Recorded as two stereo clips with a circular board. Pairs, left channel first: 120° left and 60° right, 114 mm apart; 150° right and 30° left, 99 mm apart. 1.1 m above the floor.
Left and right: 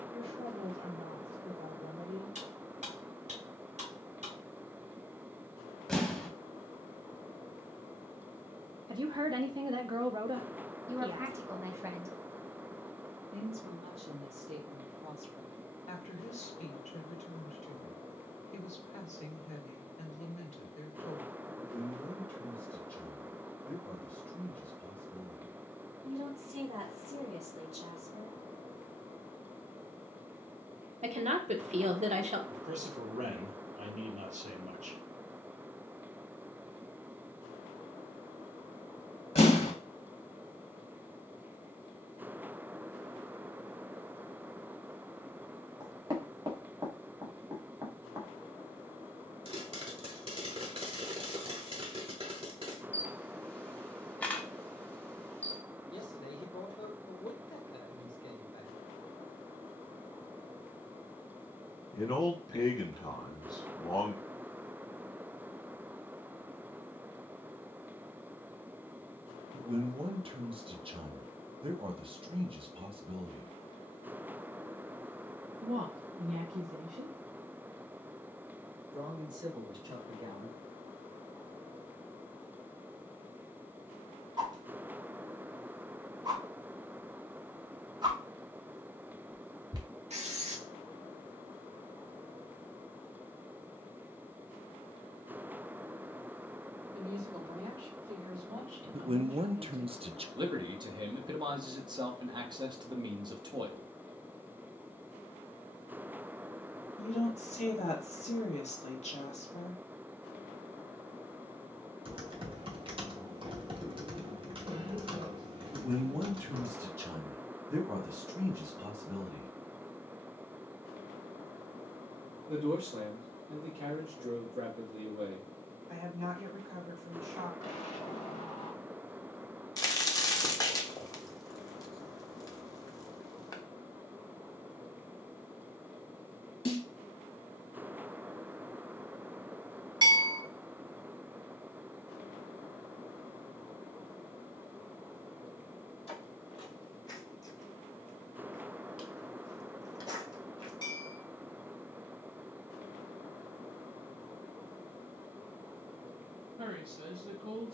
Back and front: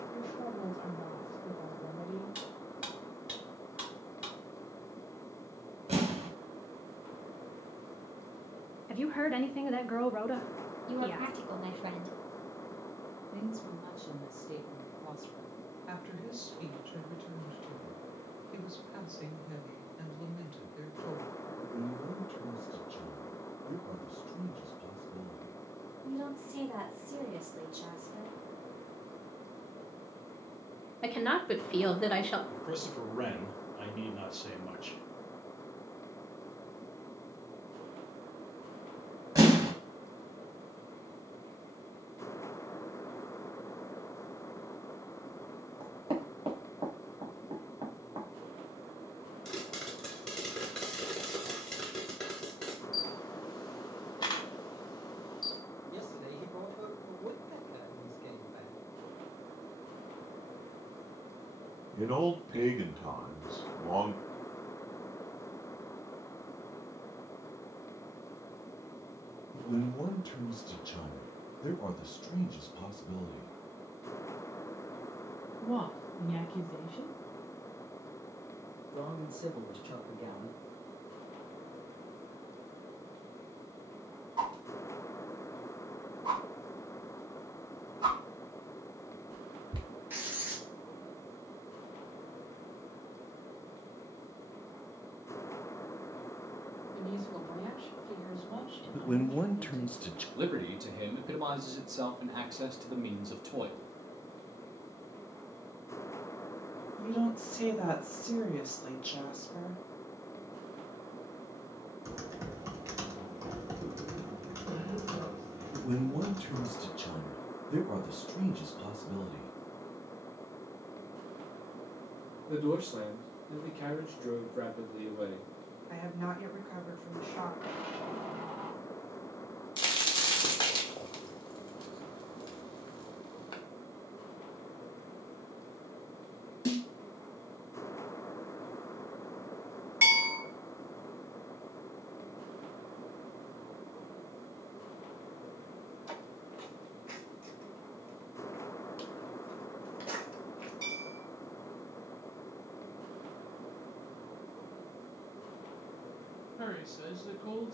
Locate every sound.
0.1 s a woman speaking: 20° right, 1.9 m
2.4 s cutlery clinking: 50° right, 2 m
5.9 s an explosion: 35° left, 1.0 m
8.9 s a woman speaking: 80° right, 0.6 m
10.9 s a woman speaking: 5° left, 0.8 m
13.3 s a woman speaking: 35° right, 1.1 m
15.9 s a woman speaking: 110° left, 1.4 m
21.6 s a man speaking: 40° left, 0.9 m
26.0 s a woman speaking: 45° right, 1.7 m
31.0 s a woman speaking: 70° right, 0.8 m
32.5 s a man speaking: 55° right, 1.0 m
39.4 s an explosion: 90° left, 1.2 m
45.8 s knocking: 5° right, 1.5 m
49.5 s a pop: 65° right, 1.3 m
52.9 s a camera shutter: 165° right, 0.7 m
55.9 s a man speaking: 85° left, 1.0 m
61.9 s a man speaking: 70° left, 1.2 m
69.5 s a man speaking: 100° right, 0.9 m
75.6 s a woman speaking: 60° right, 0.6 m
78.9 s a man speaking: 5° right, 1.5 m
84.4 s a whoosh: 10° right, 1.0 m
90.1 s writing: 40° right, 0.9 m
96.9 s a woman speaking: 30° right, 2 m
98.9 s a man speaking: 75° right, 0.5 m
100.4 s a man speaking: 15° right, 0.9 m
107.0 s a woman speaking: 135° left, 1.2 m
112.0 s typing on a keyboard: 25° right, 1.0 m
115.7 s a man speaking: straight ahead, 1.3 m
122.5 s a man speaking: 30° right, 1.4 m
125.9 s a woman speaking: 40° right, 2 m
127.6 s an explosion: 105° left, 1.5 m
129.8 s a crack: 175° left, 0.8 m
136.7 s a snare drum: 155° left, 1.8 m
140.0 s a bell: 25° right, 0.5 m
146.1 s footsteps: 105° left, 1.8 m; by 150.7 s 40° right, 1.6 m
150.8 s a bell: 75° left, 0.9 m
156.6 s a woman speaking: 85° right, 1.1 m